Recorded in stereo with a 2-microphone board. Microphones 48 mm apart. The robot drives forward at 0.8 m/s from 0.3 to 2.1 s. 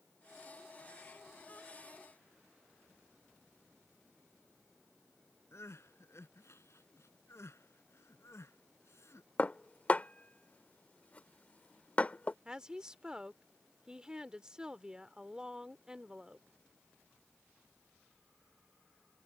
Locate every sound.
5.5 s crying: 70° left (ahead or behind)
9.4 s dishes clattering: 30° left (ahead or behind)
12.4 s a woman speaking: 15° right (ahead or behind)